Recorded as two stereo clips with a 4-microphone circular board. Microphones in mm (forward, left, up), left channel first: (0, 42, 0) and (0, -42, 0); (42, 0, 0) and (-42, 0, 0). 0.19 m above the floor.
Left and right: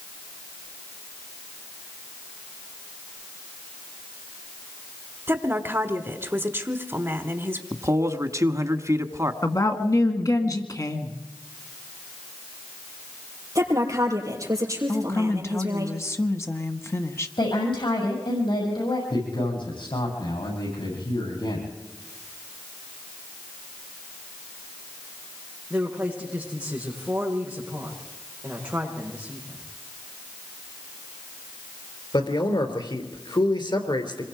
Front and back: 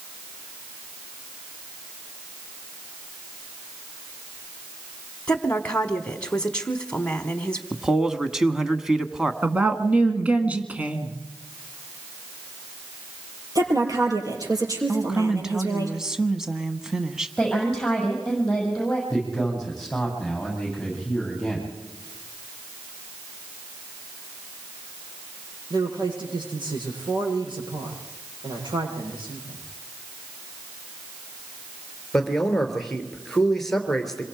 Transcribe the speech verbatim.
Stepan Arkadyevitch was a truthful man in his... The poles were two hundred feet apart. About noon, Genji came. Stepan Arkadyevitch was a truthful man in his relationship. As soon as I am finished. They untied it and led it away. The guns had stopped now, and they could hear again. They were placed at distances of four leagues apart, and I tried them this evening. But the owner of the heap coolly separates the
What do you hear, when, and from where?
5.3 s a woman speaking: 65° right, 1.1 m
7.7 s a man speaking: 100° right, 1.2 m
9.4 s a woman speaking: 115° left, 1.9 m
13.6 s a woman speaking: 140° right, 5.5 m
14.9 s a woman speaking: 100° left, 1.2 m
17.4 s a woman speaking: 85° left, 7 m
19.1 s a man speaking: 90° left, 10 m
25.7 s a woman speaking: 165° right, 8 m
32.1 s a man speaking: 85° left, 2.5 m